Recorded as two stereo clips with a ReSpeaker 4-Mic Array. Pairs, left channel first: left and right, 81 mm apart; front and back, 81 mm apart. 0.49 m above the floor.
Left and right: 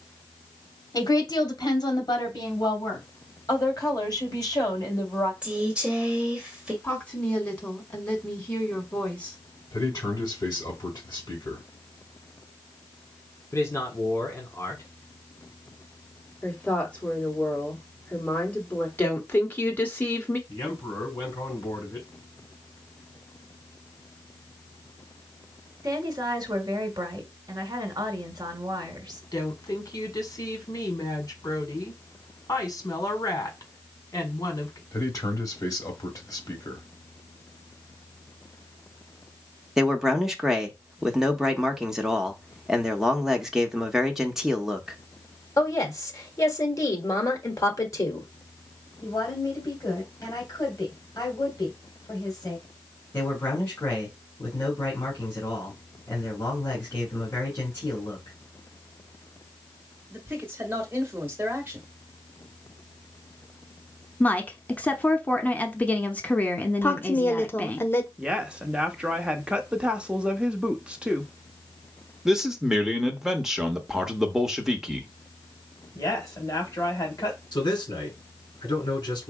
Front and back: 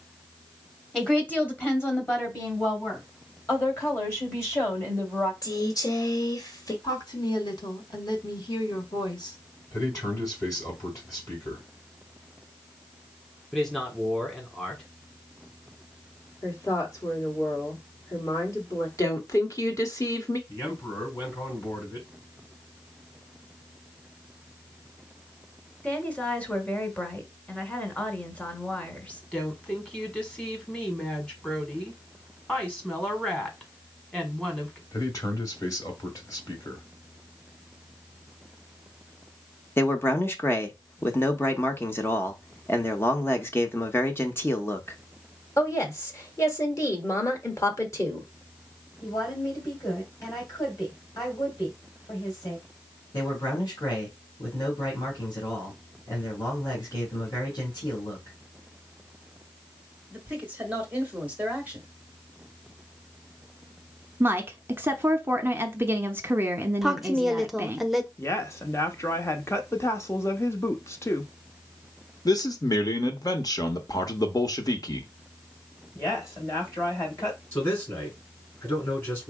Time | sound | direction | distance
0.9 | a woman speaking | 85° left | 1.0 m
3.5 | a woman speaking | 55° left | 2.5 m
5.4 | a woman speaking | 15° right | 1.4 m
6.8 | a woman speaking | 20° left | 2.0 m
9.7 | a man speaking | 50° left | 3.5 m
13.5 | a man speaking | 85° left | 1.6 m
16.4 | a woman speaking | 25° left | 1.4 m
19.0 | a woman speaking | 30° left | 1.3 m
20.5 | a man speaking | 55° left | 3.5 m
25.8 | a woman speaking | 70° right | 1.5 m
29.3 | a woman speaking | 70° left | 1.8 m
34.9 | a man speaking | 45° left | 2 m
39.8 | a man speaking | 10° right | 0.9 m
45.6 | a woman speaking | 45° left | 1.6 m
49.0 | a woman speaking | 40° left | 3 m
53.1 | a man speaking | 30° left | 2.5 m
60.1 | a man speaking | 120° right | 1.2 m
64.2 | a woman speaking | 145° left | 0.9 m
66.8 | a woman speaking | 100° left | 0.8 m
68.2 | a woman speaking | 20° right | 0.9 m
72.2 | a man speaking | 5° right | 1.0 m
76.0 | a woman speaking | 50° left | 3 m
77.5 | a man speaking | 60° left | 3.5 m